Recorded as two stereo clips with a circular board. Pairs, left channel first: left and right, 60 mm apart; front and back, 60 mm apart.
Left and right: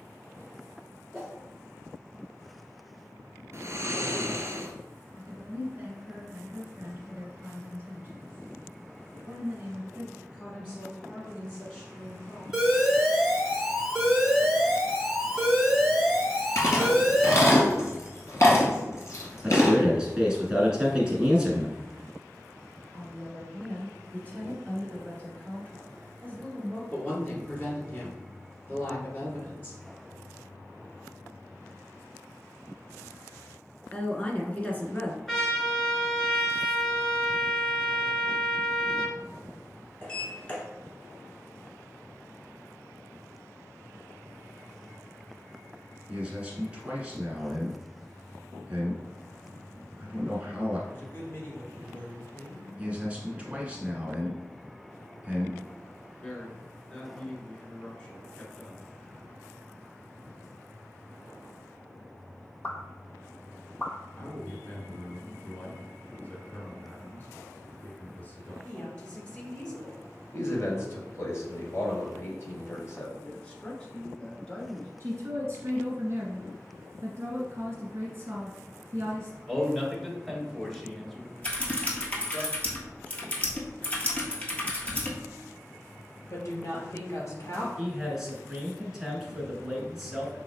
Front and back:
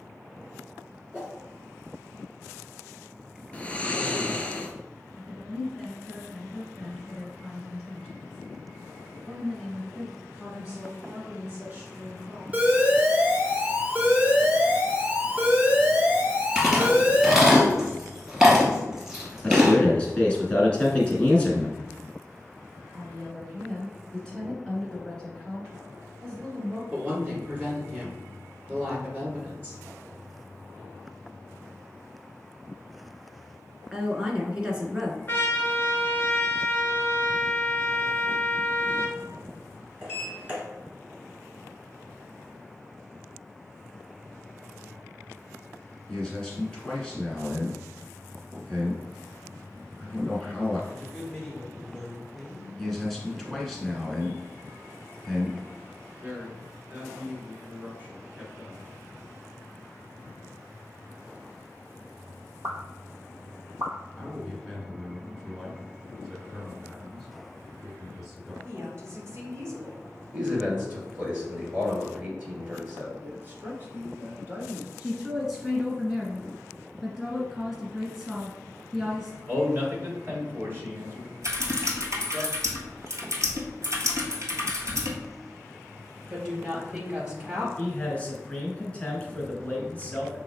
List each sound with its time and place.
1.1 s a whoosh: 140° left, 1.7 m
3.5 s snoring: 65° right, 0.7 m
5.2 s a woman speaking: 80° right, 1.3 m
10.2 s a woman speaking: 160° left, 1.7 m
12.5 s an alarm: 170° right, 1.0 m
16.6 s chewing: 105° left, 2.0 m
19.4 s a man speaking: 40° right, 1.1 m
22.9 s a woman speaking: 60° left, 1.8 m
26.9 s a woman speaking: 130° left, 2.0 m
33.9 s a woman speaking: 125° left, 1.1 m
35.3 s a trumpet: 5° left, 1.0 m
40.0 s a sliding door: 135° left, 1.8 m
46.1 s a man speaking: 60° right, 1.3 m
50.9 s a man speaking: 85° left, 1.2 m
52.8 s a man speaking: 80° right, 1.1 m
56.2 s a man speaking: 145° left, 1.5 m
62.6 s a pop: 160° left, 1.3 m
64.2 s a man speaking: 95° left, 1.9 m
68.6 s a woman speaking: 155° left, 2 m
70.3 s a man speaking: 125° left, 2 m
73.2 s a man speaking: 150° left, 1.6 m
75.0 s a woman speaking: 105° right, 1.5 m
79.5 s a man speaking: 175° left, 1.4 m
81.4 s typing on a keyboard: 155° left, 1.0 m
86.3 s a woman speaking: 115° left, 1.9 m
87.8 s a man speaking: 20° right, 1.1 m